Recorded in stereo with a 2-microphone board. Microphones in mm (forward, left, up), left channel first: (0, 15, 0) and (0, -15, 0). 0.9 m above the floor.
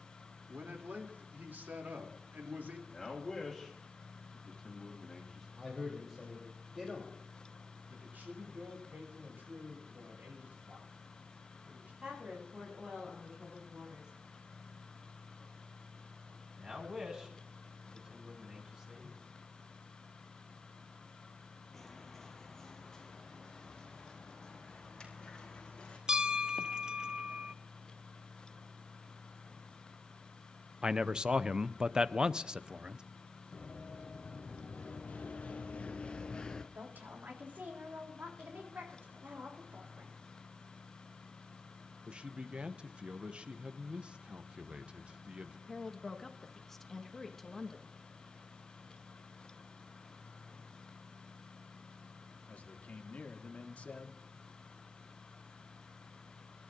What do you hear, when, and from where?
0.5 s a man speaking: 75° right (ahead or behind), 2.5 m
2.9 s a man speaking: 10° left (ahead or behind), 2 m
5.6 s a man speaking: 10° right (ahead or behind), 3 m
7.9 s a man speaking: 65° right (ahead or behind), 7.5 m
12.0 s a woman speaking: 25° right (ahead or behind), 8.5 m
16.6 s a man speaking: 35° right (ahead or behind), 5.5 m
21.7 s footsteps: 10° left (ahead or behind), 1.5 m; by 26.0 s 30° left (ahead or behind), 3.5 m
26.1 s a bell: 25° right (ahead or behind), 0.5 m
30.8 s a man speaking: 25° right (ahead or behind), 0.5 m
33.5 s running footsteps: 65° left (ahead or behind), 2 m; by 36.6 s 20° left (ahead or behind), 0.9 m
36.8 s a woman speaking: 75° right (ahead or behind), 3.5 m
42.1 s a man speaking: 35° right (ahead or behind), 0.7 m
45.7 s a woman speaking: 10° left (ahead or behind), 1.2 m
52.5 s a man speaking: 50° left (ahead or behind), 1.5 m